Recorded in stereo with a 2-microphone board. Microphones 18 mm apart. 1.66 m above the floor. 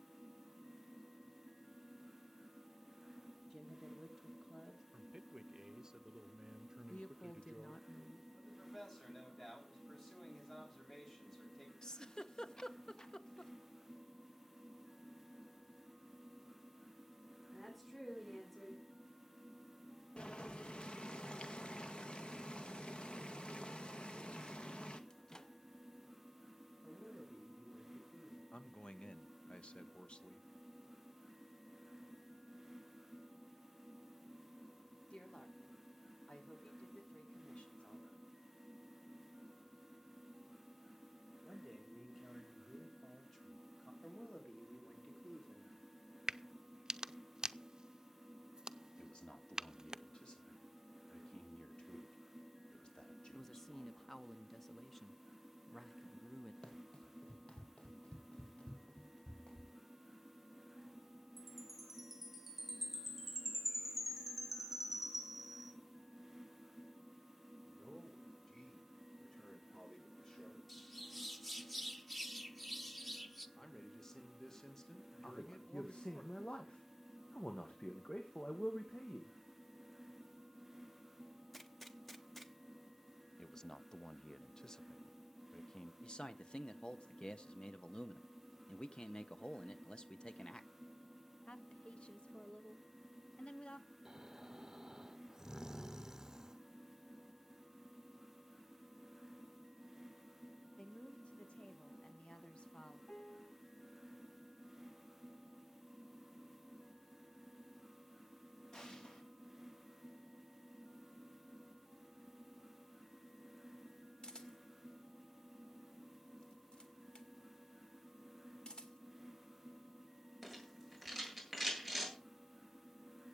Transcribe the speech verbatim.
Jim had been whipped with clubs. From Pickwick, eh? said the little man, turning Leopold quickly to did Joel. Not move. The professor, no doubt, was pursuing his observations or takes. That's true, he answered. I'm going in, I said hoarsely. Dear Larkin, I hope you did the three commissions all right. One day we encountered a really fallen tree. Come from Willoughby, we went to Cleveland. It was not the one we had anticipated. I came near to it. It was that of James. It was a scene of howling desolation, wrack and ruin. You have saved my life. I will not be ungrateful. I will repay you. It was not the one he had anticipated. But it came. Besides, the thing that holds the gas is made of aluminum, and we can't make a hole in it unless we take an axe. Have patience for a little, and then without. They moved to the table, and the others followed.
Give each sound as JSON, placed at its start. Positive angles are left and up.
{"t": 3.5, "sound": "a woman speaking", "side_deg": 5, "distance_m": 2.0}
{"t": 4.9, "sound": "a man speaking", "side_deg": -45, "distance_m": 0.6}
{"t": 6.9, "sound": "a woman speaking", "side_deg": 75, "distance_m": 2.0}
{"t": 8.3, "sound": "a man speaking", "side_deg": 15, "distance_m": 9.0}
{"t": 11.8, "sound": "a giggle", "side_deg": 35, "distance_m": 0.8}
{"t": 17.5, "sound": "a woman speaking", "side_deg": 15, "distance_m": 5.5}
{"t": 20.2, "sound": "boiling", "side_deg": 65, "distance_m": 1.8}
{"t": 25.1, "sound": "a microwave", "side_deg": 35, "distance_m": 0.6}
{"t": 26.8, "sound": "a man speaking", "side_deg": -10, "distance_m": 8.0}
{"t": 28.5, "sound": "a man speaking", "side_deg": 70, "distance_m": 1.3}
{"t": 35.1, "sound": "a woman speaking", "side_deg": 85, "distance_m": 4.0}
{"t": 41.4, "sound": "a man speaking", "side_deg": 30, "distance_m": 2.5}
{"t": 44.0, "sound": "a man speaking", "side_deg": 60, "distance_m": 3.0}
{"t": 46.3, "sound": "a crack", "side_deg": -45, "distance_m": 0.5}
{"t": 49.0, "sound": "a man speaking", "side_deg": 65, "distance_m": 3.5}
{"t": 53.3, "sound": "a man speaking", "side_deg": 5, "distance_m": 0.8}
{"t": 56.6, "sound": "running footsteps", "side_deg": 50, "distance_m": 3.0}
{"t": 61.4, "sound": "a chime", "side_deg": -20, "distance_m": 4.0}
{"t": 67.6, "sound": "a man speaking", "side_deg": 45, "distance_m": 7.0}
{"t": 70.7, "sound": "a bird", "side_deg": 10, "distance_m": 1.1}
{"t": 73.6, "sound": "a man speaking", "side_deg": 20, "distance_m": 1.9}
{"t": 75.2, "sound": "a man speaking", "side_deg": 75, "distance_m": 1.6}
{"t": 81.5, "sound": "a gunshot", "side_deg": 0, "distance_m": 1.2}
{"t": 83.4, "sound": "a man speaking", "side_deg": 25, "distance_m": 0.5}
{"t": 86.0, "sound": "a man speaking", "side_deg": 60, "distance_m": 1.0}
{"t": 91.5, "sound": "a woman speaking", "side_deg": 80, "distance_m": 0.9}
{"t": 94.0, "sound": "snoring", "side_deg": -35, "distance_m": 0.9}
{"t": 100.8, "sound": "a woman speaking", "side_deg": 90, "distance_m": 2.0}
{"t": 103.1, "sound": "a piano", "side_deg": 80, "distance_m": 0.7}
{"t": 108.7, "sound": "an explosion", "side_deg": 35, "distance_m": 4.5}
{"t": 114.2, "sound": "a camera shutter", "side_deg": 45, "distance_m": 2.0}
{"t": 120.4, "sound": "a rattle", "side_deg": 0, "distance_m": 8.5}